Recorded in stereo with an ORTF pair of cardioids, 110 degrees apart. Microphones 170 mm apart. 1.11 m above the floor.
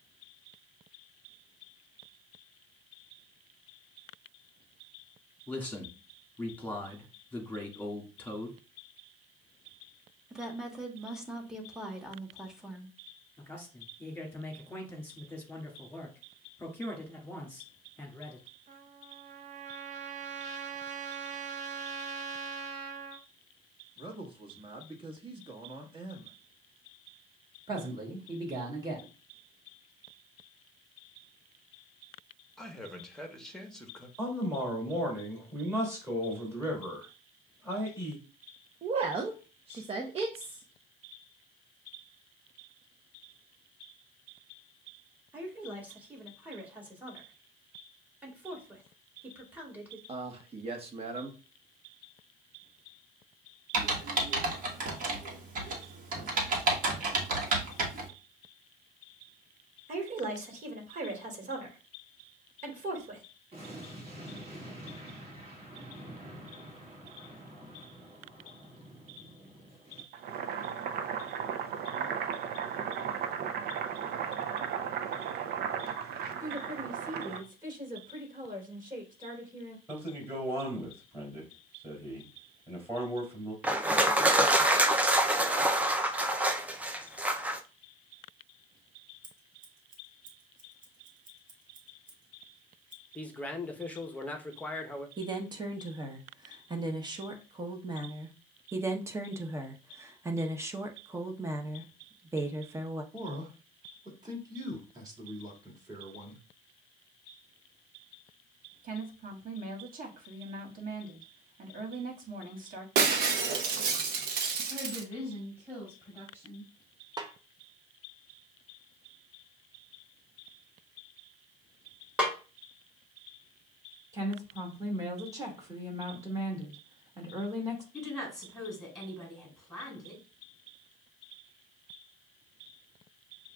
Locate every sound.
5.5 s a man speaking: 10° left, 1.7 m
10.3 s a woman speaking: 5° right, 1.3 m
13.4 s a man speaking: 10° left, 1.9 m
18.7 s a trumpet: 45° right, 0.9 m
24.0 s a man speaking: 30° right, 1.5 m
27.7 s a man speaking: 25° right, 2 m
32.6 s a man speaking: 5° left, 1.1 m
34.2 s a man speaking: 15° right, 3 m
38.8 s a woman speaking: 35° right, 0.8 m
45.3 s a woman speaking: 10° right, 2.0 m
50.1 s a man speaking: 35° right, 1.2 m
53.7 s typing on a keyboard: 55° right, 1.3 m
59.9 s a woman speaking: 50° right, 1.8 m
63.5 s an explosion: 35° right, 1.8 m
70.1 s boiling: 70° right, 0.6 m
76.4 s a woman speaking: 25° right, 3 m
79.9 s a man speaking: 15° right, 3 m
83.6 s crushing: 10° right, 0.5 m
89.2 s scissors: 50° right, 1.2 m
93.2 s a man speaking: 10° left, 0.9 m
95.2 s a woman speaking: 25° right, 1.1 m
98.7 s a woman speaking: 15° right, 0.8 m
103.1 s a man speaking: 25° right, 2.5 m
108.8 s a woman speaking: 55° right, 1.8 m
113.0 s breaking glass: 70° right, 0.8 m
114.7 s a woman speaking: 15° right, 3.5 m
117.2 s a snare drum: 25° right, 0.8 m
122.2 s a snare drum: 5° right, 1.9 m
124.1 s a woman speaking: 20° right, 2 m
127.9 s a woman speaking: straight ahead, 2 m